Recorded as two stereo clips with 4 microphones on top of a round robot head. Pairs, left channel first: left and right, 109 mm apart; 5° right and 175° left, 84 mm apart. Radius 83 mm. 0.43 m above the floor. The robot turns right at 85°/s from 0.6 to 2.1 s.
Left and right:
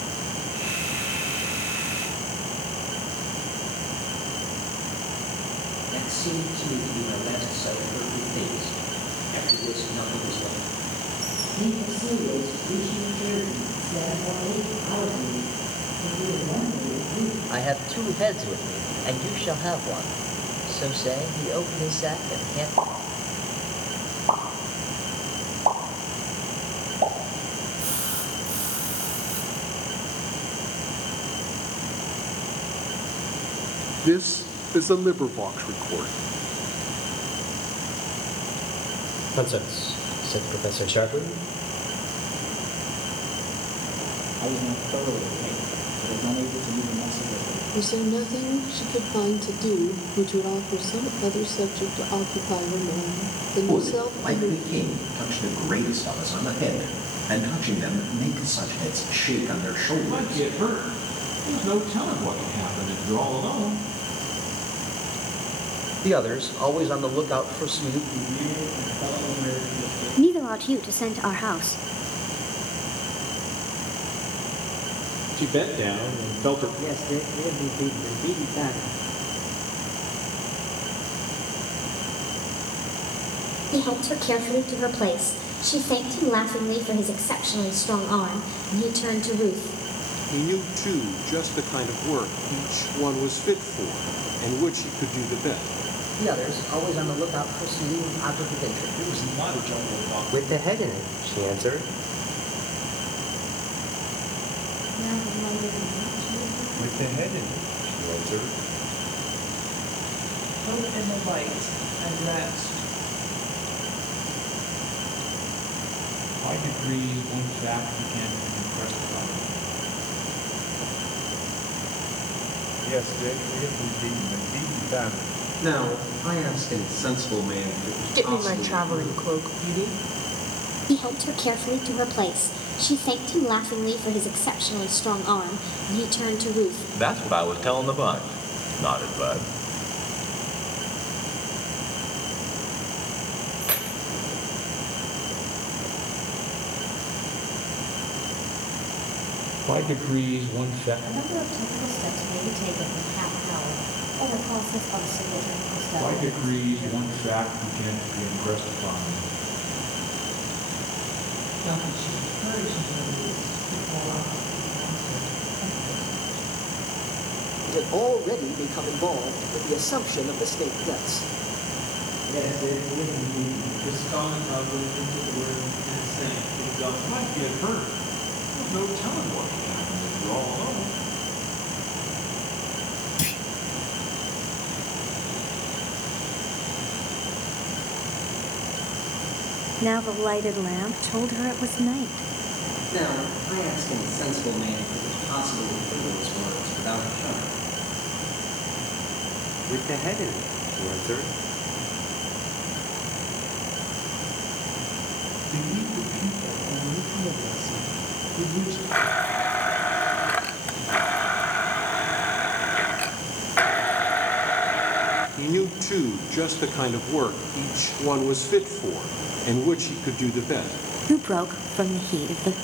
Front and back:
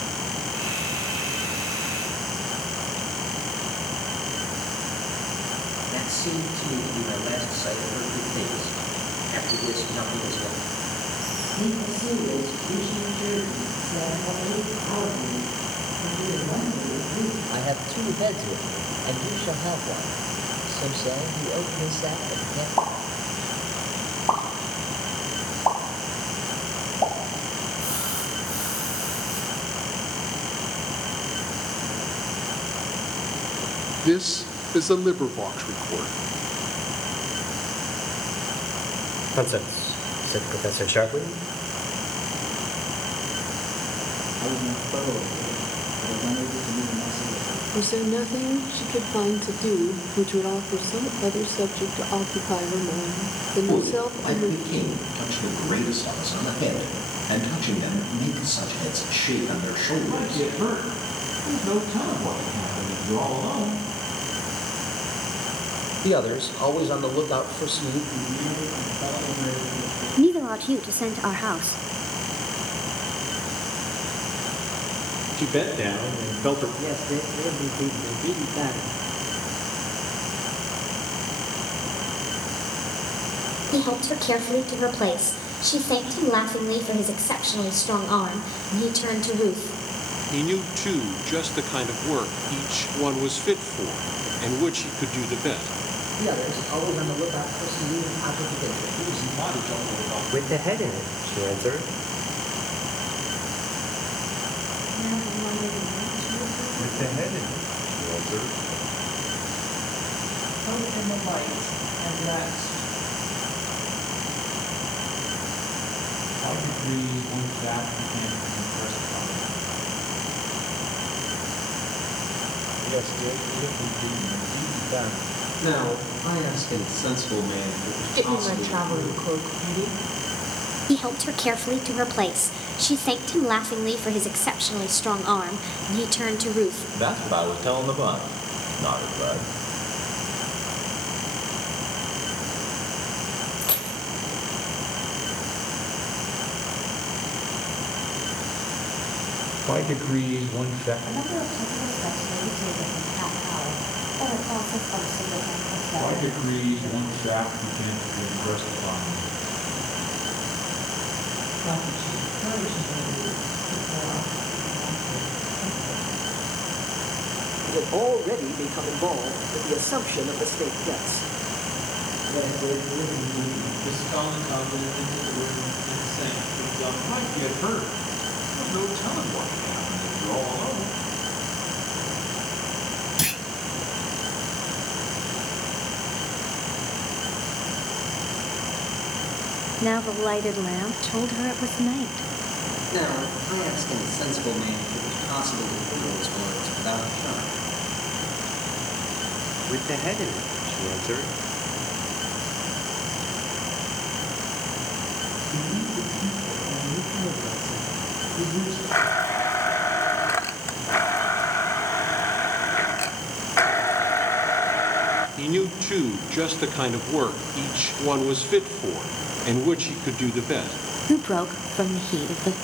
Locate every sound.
5.9 s a man speaking: 35° left, 6 m
9.5 s a squeak: 135° right, 7.5 m
11.6 s a woman speaking: 30° right, 7 m
17.5 s a man speaking: 170° right, 2 m
22.8 s a pop: 75° right, 2.5 m
27.8 s a splash: 65° right, 6.5 m
34.0 s a man speaking: 105° right, 0.8 m
39.4 s a man speaking: 50° left, 1.7 m
44.4 s a man speaking: 110° right, 7 m
47.7 s a woman speaking: 60° left, 1.2 m
53.7 s a man speaking: 20° right, 4 m
60.0 s a man speaking: 115° right, 4.5 m
66.0 s a man speaking: 10° right, 1.5 m
68.1 s a man speaking: 55° right, 4 m
70.2 s a woman speaking: 145° left, 0.8 m
75.4 s a man speaking: 105° right, 1.8 m
76.8 s a man speaking: 130° left, 1.7 m
83.7 s a woman speaking: 30° left, 1.6 m
90.3 s a man speaking: 85° left, 1.1 m
96.2 s a man speaking: 140° right, 2.5 m
99.0 s a man speaking: 100° right, 3.5 m
100.3 s a man speaking: 130° right, 1.7 m
105.0 s a woman speaking: 20° left, 6.5 m
106.8 s a man speaking: 85° right, 2.0 m
110.7 s a woman speaking: 60° right, 4.5 m
116.4 s a man speaking: 50° right, 3.5 m
122.8 s a man speaking: 155° left, 2 m
125.6 s a man speaking: 10° right, 5.5 m
128.2 s a woman speaking: 140° right, 1.5 m
130.9 s a woman speaking: 80° left, 1.0 m
136.9 s a man speaking: 170° left, 2.5 m
143.6 s keys jangling: 15° right, 1.1 m
149.7 s a man speaking: 90° right, 1.7 m
151.1 s a woman speaking: 80° right, 3.5 m
156.0 s a man speaking: 35° right, 5 m
161.6 s a woman speaking: 70° right, 3.5 m
167.7 s a man speaking: 125° left, 1.6 m
172.3 s a man speaking: 15° right, 7.5 m
173.8 s a man speaking: 25° right, 8 m
177.0 s a man speaking: 30° left, 5.5 m
183.2 s a clunk: 85° left, 0.6 m
189.8 s a woman speaking: 65° right, 0.8 m
192.9 s a man speaking: 25° left, 8 m
199.7 s a man speaking: 60° left, 1.3 m
205.5 s a man speaking: 100° right, 6 m
208.9 s a blender: 25° left, 0.6 m
215.4 s a man speaking: 115° left, 1.5 m
221.1 s a woman speaking: 50° right, 0.8 m